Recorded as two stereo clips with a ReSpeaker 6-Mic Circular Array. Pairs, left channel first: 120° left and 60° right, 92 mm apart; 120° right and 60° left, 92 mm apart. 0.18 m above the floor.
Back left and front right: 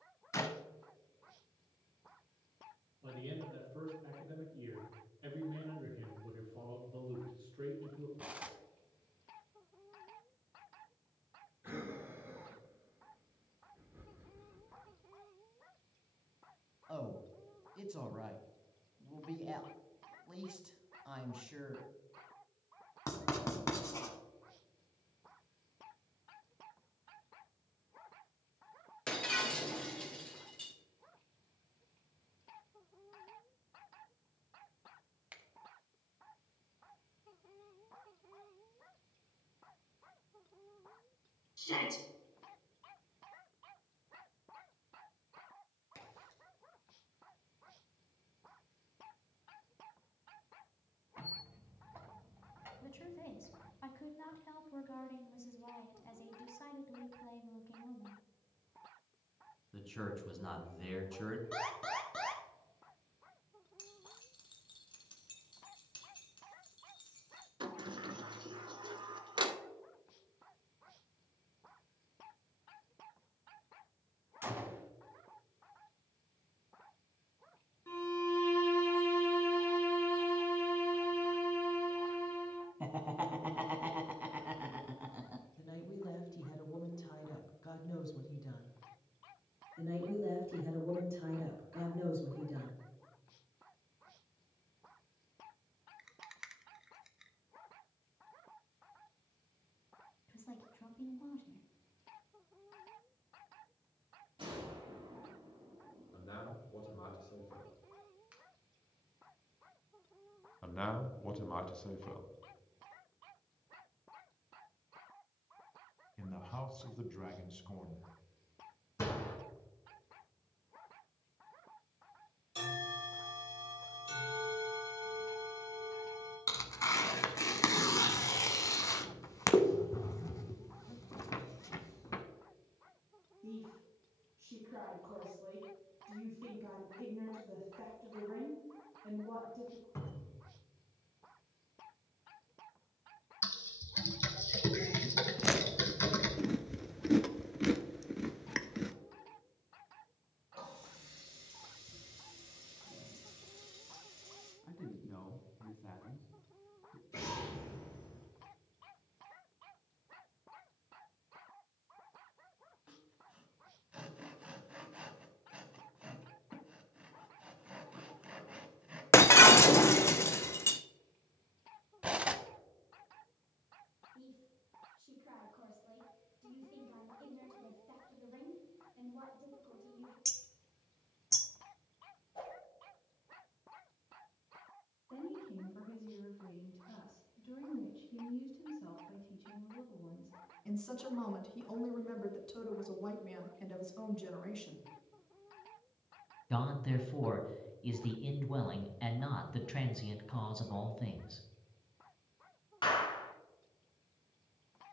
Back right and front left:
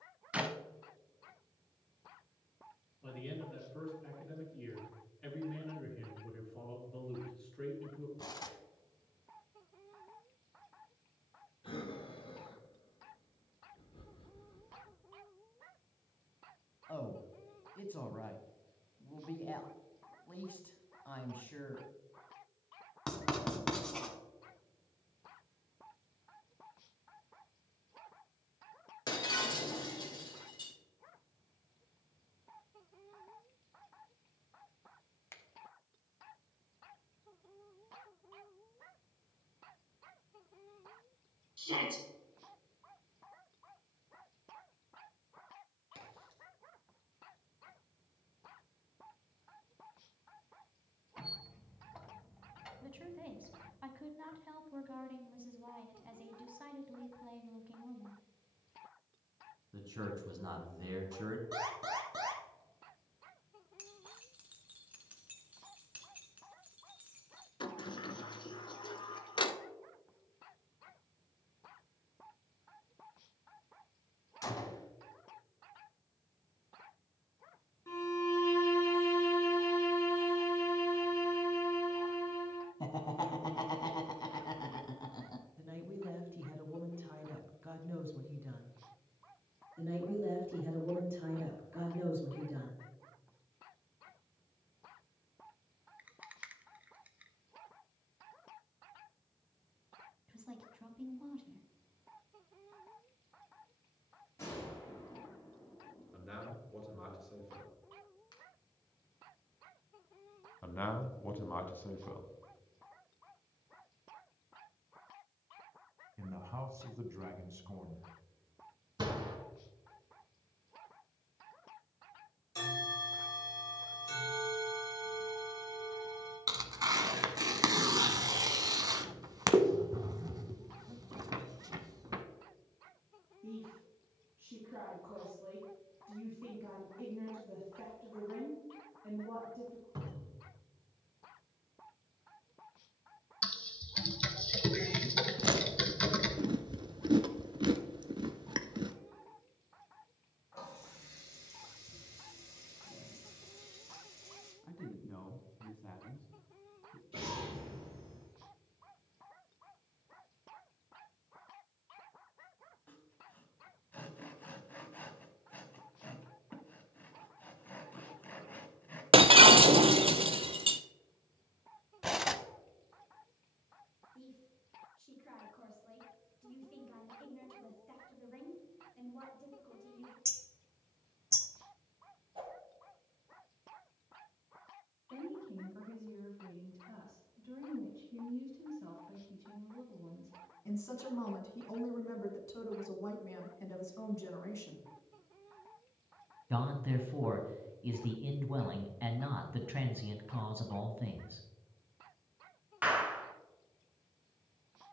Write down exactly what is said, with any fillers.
By the end of that first academic year, every man under him would have followed the lute straight into a pit. Oh, it's all right. We'll be out. At least, I'm sure. Shit! The truth is, I could not help regarding Missus Wyatt as a decidedly plain-looking woman. The church was not their church. The night we left, he had a woman tied up. God knows what he done. The night we left, he had a woman tied up. God knows what he done. It was like dropping water. And now, what am I to say, Phil? And now, what am I to say, Phil? In the house of the Dragon's Corner. Thief, she cried coarsely. Do you think I'm ignorant of the theft of the ring? And what difficulty? I didn't know, Miss Adams. Thief, she cried coarsely. Do you think I'm ignorant of the theft of the ring? And what difficulty you... Then he came for his year of reading to us, during which he amused himself by teaching the little ones. In such a moment, he only remembered that Toto was a white man and of his own generation. God, therefore, is the indwelling and not the transient cause of all things.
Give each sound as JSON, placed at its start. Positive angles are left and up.
{"t": 0.3, "sound": "a clap", "azimuth_deg": 125, "distance_m": 1.1}
{"t": 3.0, "sound": "a man speaking", "azimuth_deg": -40, "distance_m": 4.0}
{"t": 8.2, "sound": "cutlery clinking", "azimuth_deg": -130, "distance_m": 0.8}
{"t": 11.6, "sound": "breathing", "azimuth_deg": -125, "distance_m": 1.3}
{"t": 16.9, "sound": "a man speaking", "azimuth_deg": -120, "distance_m": 1.0}
{"t": 23.1, "sound": "writing", "azimuth_deg": 160, "distance_m": 1.6}
{"t": 29.1, "sound": "breaking glass", "azimuth_deg": -160, "distance_m": 2.0}
{"t": 35.3, "sound": "a finger snap", "azimuth_deg": -115, "distance_m": 1.0}
{"t": 41.6, "sound": "a shout", "azimuth_deg": 80, "distance_m": 3.0}
{"t": 46.0, "sound": "a crack", "azimuth_deg": 70, "distance_m": 2.5}
{"t": 51.2, "sound": "a squeak", "azimuth_deg": -15, "distance_m": 1.2}
{"t": 52.8, "sound": "a woman speaking", "azimuth_deg": 110, "distance_m": 1.4}
{"t": 59.7, "sound": "a man speaking", "azimuth_deg": 35, "distance_m": 2.0}
{"t": 61.5, "sound": "an alarm", "azimuth_deg": 45, "distance_m": 1.4}
{"t": 63.8, "sound": "keys jangling", "azimuth_deg": 130, "distance_m": 1.3}
{"t": 67.6, "sound": "a sliding door", "azimuth_deg": -90, "distance_m": 0.7}
{"t": 74.4, "sound": "a gunshot", "azimuth_deg": -110, "distance_m": 1.0}
{"t": 77.9, "sound": "a violin", "azimuth_deg": 180, "distance_m": 1.8}
{"t": 82.8, "sound": "laughter", "azimuth_deg": -120, "distance_m": 1.5}
{"t": 85.6, "sound": "a woman speaking", "azimuth_deg": 115, "distance_m": 1.6}
{"t": 89.8, "sound": "a woman speaking", "azimuth_deg": -5, "distance_m": 4.0}
{"t": 96.0, "sound": "a rattle", "azimuth_deg": 15, "distance_m": 0.7}
{"t": 100.3, "sound": "a woman speaking", "azimuth_deg": 120, "distance_m": 1.1}
{"t": 104.4, "sound": "a gunshot", "azimuth_deg": -65, "distance_m": 5.0}
{"t": 106.1, "sound": "a man speaking", "azimuth_deg": 145, "distance_m": 3.5}
{"t": 108.3, "sound": "a finger snap", "azimuth_deg": -130, "distance_m": 2.0}
{"t": 110.6, "sound": "a man speaking", "azimuth_deg": -165, "distance_m": 1.1}
{"t": 116.2, "sound": "a man speaking", "azimuth_deg": 40, "distance_m": 1.2}
{"t": 119.0, "sound": "a gunshot", "azimuth_deg": 75, "distance_m": 2.5}
{"t": 122.5, "sound": "a bell", "azimuth_deg": -70, "distance_m": 4.5}
{"t": 126.5, "sound": "tearing paper", "azimuth_deg": 85, "distance_m": 0.8}
{"t": 133.4, "sound": "a woman speaking", "azimuth_deg": -5, "distance_m": 4.0}
{"t": 139.9, "sound": "a cupboard door", "azimuth_deg": 75, "distance_m": 1.9}
{"t": 143.4, "sound": "typing on a keyboard", "azimuth_deg": 170, "distance_m": 1.2}
{"t": 145.4, "sound": "chewing", "azimuth_deg": 30, "distance_m": 0.6}
{"t": 150.5, "sound": "a running tap", "azimuth_deg": -65, "distance_m": 3.5}
{"t": 154.6, "sound": "a man speaking", "azimuth_deg": 175, "distance_m": 1.6}
{"t": 157.1, "sound": "an explosion", "azimuth_deg": 70, "distance_m": 3.5}
{"t": 162.9, "sound": "sawing", "azimuth_deg": -105, "distance_m": 1.0}
{"t": 169.1, "sound": "breaking glass", "azimuth_deg": 60, "distance_m": 0.5}
{"t": 172.0, "sound": "cutlery clinking", "azimuth_deg": -15, "distance_m": 0.6}
{"t": 174.2, "sound": "a woman speaking", "azimuth_deg": -40, "distance_m": 4.5}
{"t": 180.2, "sound": "hammering", "azimuth_deg": 35, "distance_m": 1.2}
{"t": 182.3, "sound": "a whoosh", "azimuth_deg": 85, "distance_m": 1.8}
{"t": 185.1, "sound": "a woman speaking", "azimuth_deg": 115, "distance_m": 3.5}
{"t": 190.7, "sound": "a woman speaking", "azimuth_deg": -160, "distance_m": 2.0}
{"t": 196.5, "sound": "a man speaking", "azimuth_deg": 50, "distance_m": 1.1}
{"t": 202.8, "sound": "a clap", "azimuth_deg": 130, "distance_m": 1.5}